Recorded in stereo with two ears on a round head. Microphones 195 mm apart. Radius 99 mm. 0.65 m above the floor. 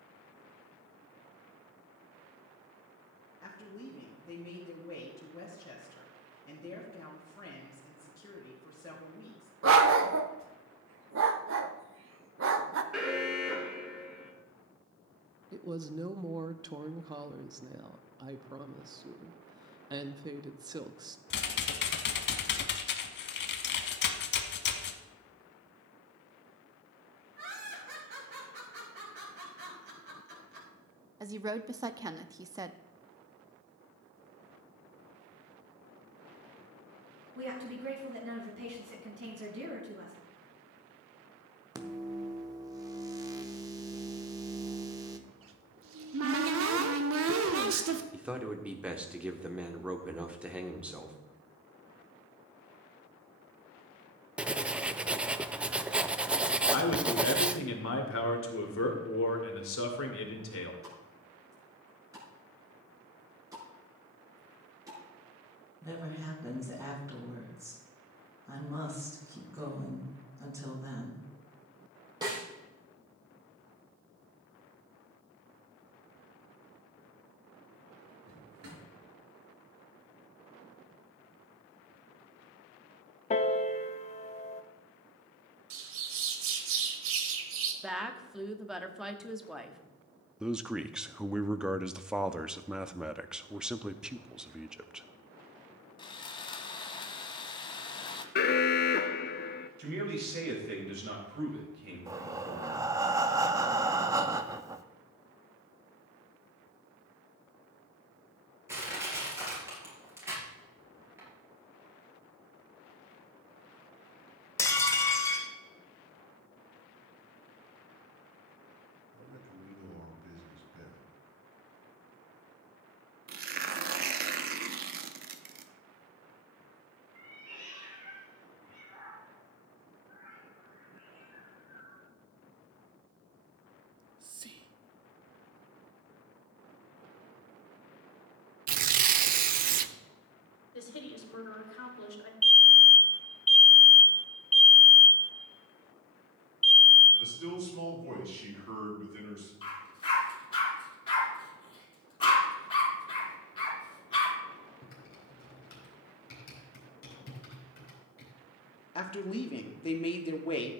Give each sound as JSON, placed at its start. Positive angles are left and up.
{"t": 3.4, "sound": "a woman speaking", "side_deg": 15, "distance_m": 3.5}
{"t": 9.6, "sound": "a dog barking", "side_deg": -60, "distance_m": 0.9}
{"t": 12.9, "sound": "an alarm", "side_deg": -5, "distance_m": 2.0}
{"t": 15.5, "sound": "a woman speaking", "side_deg": -20, "distance_m": 0.6}
{"t": 21.3, "sound": "typing on a keyboard", "side_deg": 55, "distance_m": 1.1}
{"t": 27.4, "sound": "laughter", "side_deg": -45, "distance_m": 4.5}
{"t": 31.2, "sound": "a woman speaking", "side_deg": -15, "distance_m": 0.6}
{"t": 37.4, "sound": "a woman speaking", "side_deg": -55, "distance_m": 5.0}
{"t": 41.8, "sound": "a microwave", "side_deg": -15, "distance_m": 1.0}
{"t": 45.3, "sound": "a cupboard door", "side_deg": -70, "distance_m": 1.1}
{"t": 48.1, "sound": "a man speaking", "side_deg": -5, "distance_m": 1.3}
{"t": 54.4, "sound": "writing", "side_deg": -5, "distance_m": 0.5}
{"t": 56.7, "sound": "a man speaking", "side_deg": 65, "distance_m": 2.5}
{"t": 60.8, "sound": "a pop", "side_deg": -15, "distance_m": 4.0}
{"t": 65.8, "sound": "a woman speaking", "side_deg": -15, "distance_m": 5.0}
{"t": 72.2, "sound": "a snare drum", "side_deg": -20, "distance_m": 5.0}
{"t": 78.3, "sound": "a drawer", "side_deg": -75, "distance_m": 6.5}
{"t": 83.3, "sound": "a piano", "side_deg": 30, "distance_m": 0.8}
{"t": 85.7, "sound": "a bird", "side_deg": -60, "distance_m": 1.4}
{"t": 87.8, "sound": "a woman speaking", "side_deg": 0, "distance_m": 1.2}
{"t": 90.4, "sound": "a man speaking", "side_deg": -5, "distance_m": 0.6}
{"t": 96.0, "sound": "sawing", "side_deg": 20, "distance_m": 0.9}
{"t": 98.3, "sound": "an alarm", "side_deg": 45, "distance_m": 0.7}
{"t": 99.8, "sound": "a man speaking", "side_deg": -45, "distance_m": 4.0}
{"t": 102.1, "sound": "breathing", "side_deg": -15, "distance_m": 0.6}
{"t": 108.7, "sound": "crushing", "side_deg": -15, "distance_m": 4.5}
{"t": 114.6, "sound": "dishes clattering", "side_deg": 15, "distance_m": 1.5}
{"t": 119.1, "sound": "a man speaking", "side_deg": -65, "distance_m": 3.0}
{"t": 123.3, "sound": "tearing paper", "side_deg": -45, "distance_m": 0.9}
{"t": 127.1, "sound": "a cat meowing", "side_deg": -20, "distance_m": 6.5}
{"t": 133.9, "sound": "whispering", "side_deg": -20, "distance_m": 0.6}
{"t": 138.7, "sound": "tearing paper", "side_deg": -40, "distance_m": 0.6}
{"t": 140.7, "sound": "a woman speaking", "side_deg": 70, "distance_m": 2.0}
{"t": 142.4, "sound": "a fire alarm", "side_deg": 5, "distance_m": 1.7}
{"t": 147.2, "sound": "a man speaking", "side_deg": -70, "distance_m": 6.5}
{"t": 149.6, "sound": "a dog barking", "side_deg": 25, "distance_m": 3.0}
{"t": 154.8, "sound": "typing on a keyboard", "side_deg": 45, "distance_m": 4.0}
{"t": 158.9, "sound": "a woman speaking", "side_deg": 25, "distance_m": 1.5}